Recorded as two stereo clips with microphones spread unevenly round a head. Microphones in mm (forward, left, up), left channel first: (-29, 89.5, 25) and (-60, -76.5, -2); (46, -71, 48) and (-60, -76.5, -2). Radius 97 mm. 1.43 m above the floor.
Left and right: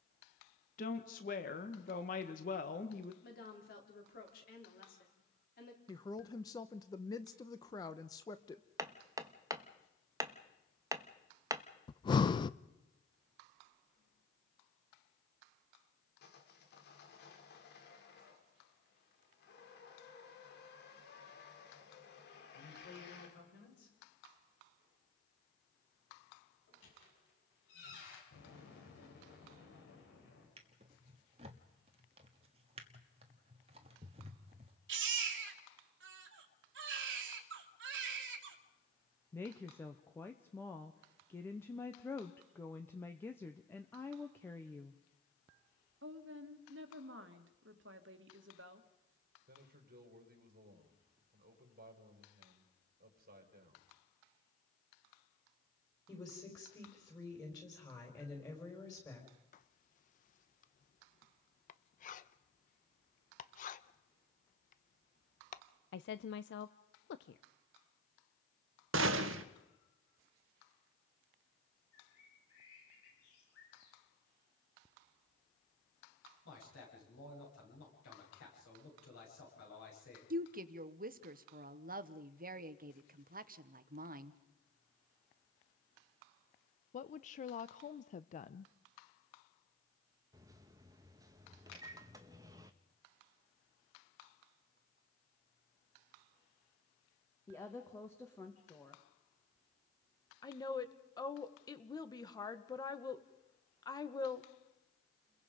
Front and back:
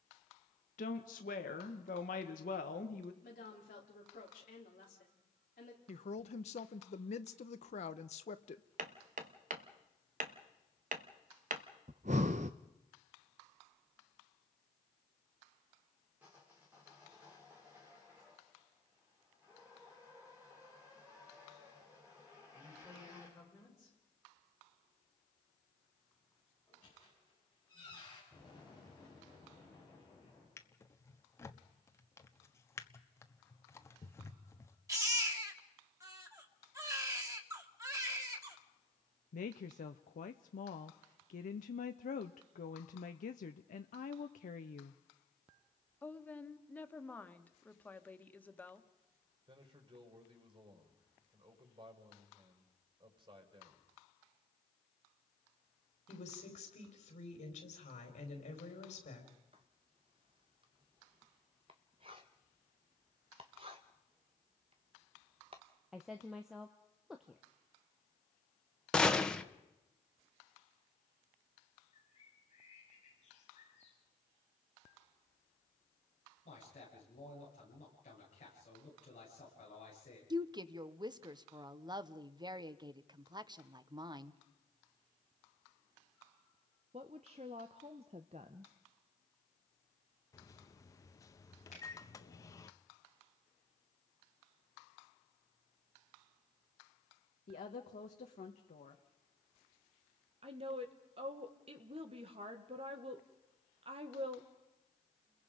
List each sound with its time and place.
0.8 s a woman speaking: 25° left, 1.5 m
3.2 s a woman speaking: 30° left, 3.5 m
5.9 s a woman speaking: 10° left, 0.9 m
8.8 s hammering: 175° right, 1.2 m
11.9 s breathing: 125° left, 0.6 m
16.2 s sawing: 100° left, 3.5 m
22.5 s a man speaking: 95° left, 8 m
26.7 s a squeak: 80° left, 7 m
28.3 s an explosion: 90° left, 8 m
30.6 s a drawer: 35° right, 1.2 m
34.9 s a baby crying: 110° right, 2.5 m
39.3 s a woman speaking: 5° right, 0.8 m
46.0 s a woman speaking: 75° right, 1.7 m
49.5 s a man speaking: 135° right, 5 m
56.1 s a woman speaking: 5° left, 4.5 m
59.5 s writing: 110° left, 0.8 m
65.9 s a woman speaking: 90° left, 0.6 m
68.9 s a gunshot: 80° right, 1.3 m
71.9 s a bird: 55° left, 9.5 m
76.5 s a man speaking: 50° left, 9 m
80.3 s a woman speaking: 135° right, 1.2 m
86.9 s a woman speaking: 115° left, 0.6 m
90.3 s a microwave: 25° right, 0.8 m
91.7 s a finger snap: 50° left, 10 m
97.5 s a woman speaking: straight ahead, 1.4 m
100.4 s a woman speaking: 150° left, 1.7 m